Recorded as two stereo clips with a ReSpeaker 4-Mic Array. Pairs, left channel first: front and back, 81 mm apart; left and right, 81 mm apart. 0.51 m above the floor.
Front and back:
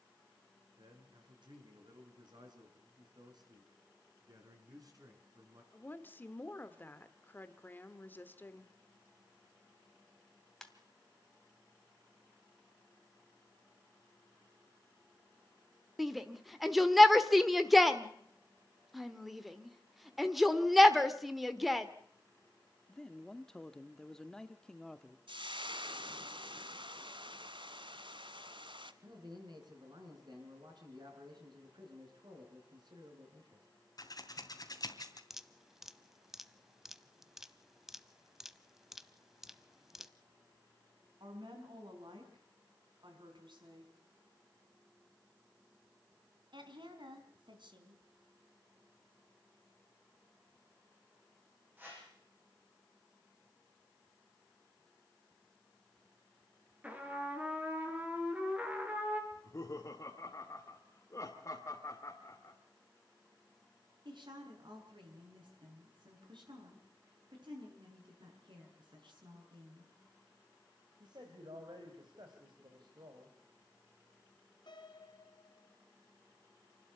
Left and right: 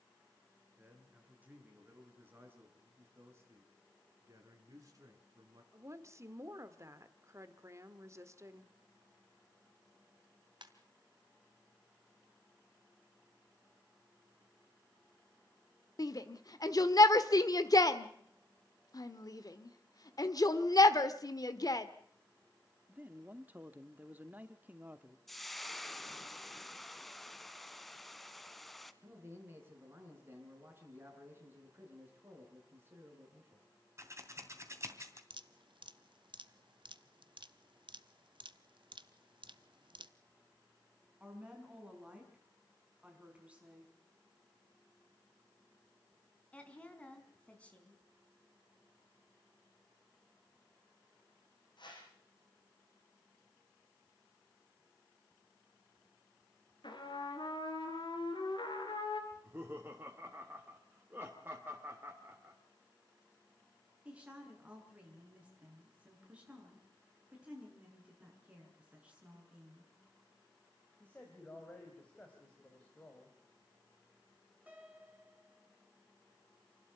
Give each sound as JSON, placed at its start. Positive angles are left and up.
{"t": 0.8, "sound": "a man speaking", "azimuth_deg": -165, "distance_m": 5.5}
{"t": 5.7, "sound": "a woman speaking", "azimuth_deg": -55, "distance_m": 1.7}
{"t": 10.6, "sound": "a ringtone", "azimuth_deg": -85, "distance_m": 2.5}
{"t": 16.0, "sound": "a shout", "azimuth_deg": 95, "distance_m": 1.3}
{"t": 22.9, "sound": "a man speaking", "azimuth_deg": -70, "distance_m": 0.8}
{"t": 25.3, "sound": "frying", "azimuth_deg": 180, "distance_m": 1.1}
{"t": 29.0, "sound": "a man speaking", "azimuth_deg": -150, "distance_m": 6.5}
{"t": 34.0, "sound": "scissors", "azimuth_deg": -35, "distance_m": 2.5}
{"t": 35.3, "sound": "dripping", "azimuth_deg": -95, "distance_m": 0.8}
{"t": 41.2, "sound": "a woman speaking", "azimuth_deg": -165, "distance_m": 6.0}
{"t": 46.5, "sound": "a woman speaking", "azimuth_deg": 165, "distance_m": 4.0}
{"t": 51.8, "sound": "a whoosh", "azimuth_deg": 115, "distance_m": 8.0}
{"t": 56.8, "sound": "a trumpet", "azimuth_deg": 105, "distance_m": 3.5}
{"t": 59.3, "sound": "laughter", "azimuth_deg": -35, "distance_m": 2.0}
{"t": 64.0, "sound": "a woman speaking", "azimuth_deg": -165, "distance_m": 7.5}
{"t": 71.0, "sound": "a man speaking", "azimuth_deg": 160, "distance_m": 3.5}
{"t": 74.7, "sound": "a piano", "azimuth_deg": -20, "distance_m": 4.0}